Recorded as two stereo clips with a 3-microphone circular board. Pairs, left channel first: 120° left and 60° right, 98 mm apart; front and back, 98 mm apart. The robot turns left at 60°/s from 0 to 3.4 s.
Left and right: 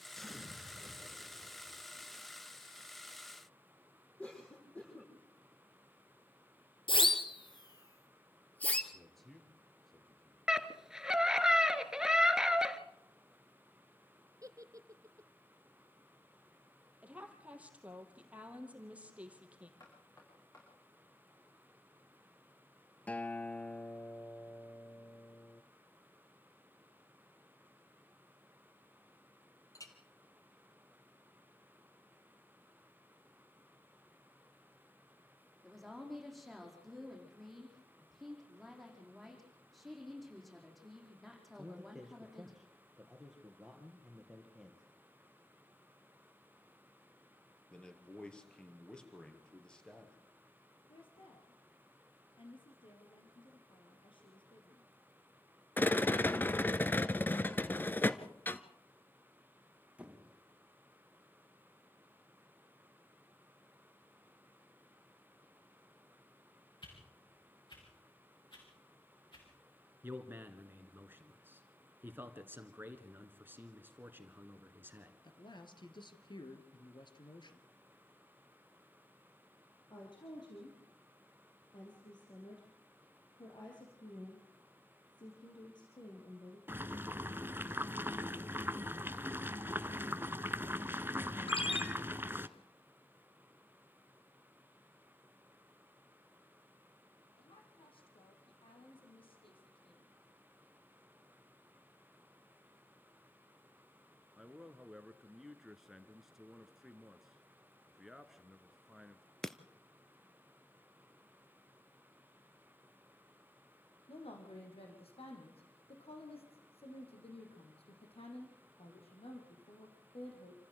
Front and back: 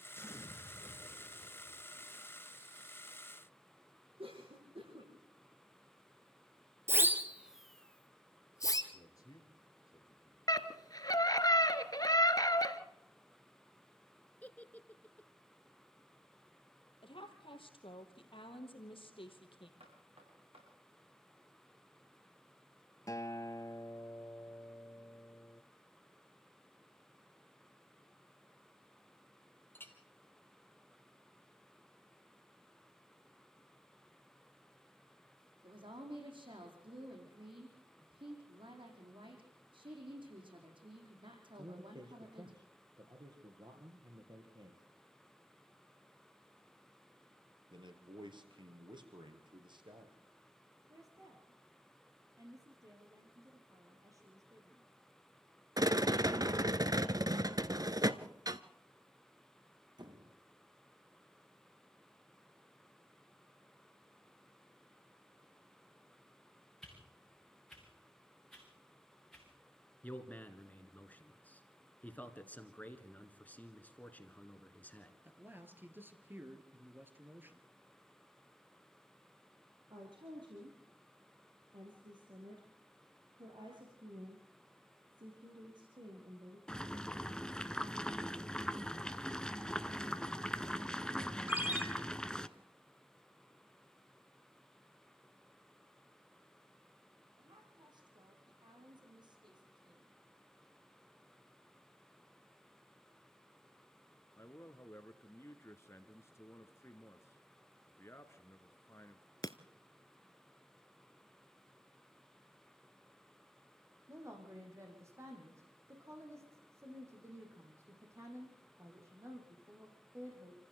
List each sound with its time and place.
0.1 s an explosion: 40° left, 1.0 m; by 2.3 s 90° right, 1.0 m
4.2 s a cough: 165° right, 6.5 m
6.9 s a siren: 120° left, 2 m; by 8.8 s 45° left, 2 m
8.9 s a man speaking: 35° left, 2.5 m
10.5 s a scream: 20° left, 1.4 m
14.4 s a giggle: 65° right, 0.7 m
17.0 s a woman speaking: 15° left, 3.5 m
19.8 s knocking: 175° left, 7 m
23.1 s a guitar: 45° left, 0.9 m
29.8 s a clink: 70° left, 2 m
35.6 s a woman speaking: 150° right, 5.5 m
41.5 s a man speaking: 145° right, 2.5 m
47.7 s a man speaking: 160° right, 3 m
50.9 s a woman speaking: 130° left, 3 m
55.8 s a rattle: straight behind, 0.8 m
60.0 s a squeak: 135° right, 2.5 m
66.8 s a whoosh: 85° left, 6.5 m
70.0 s a man speaking: 45° right, 1.7 m
75.2 s a man speaking: 120° left, 2.5 m
79.9 s a woman speaking: 155° left, 4 m
86.7 s boiling: 70° right, 0.8 m
91.5 s a ringtone: 110° left, 1.8 m
97.4 s a woman speaking: 140° left, 4.5 m
104.4 s a man speaking: 20° left, 1.2 m
109.4 s breaking glass: 35° left, 0.9 m
114.1 s a woman speaking: 120° left, 5 m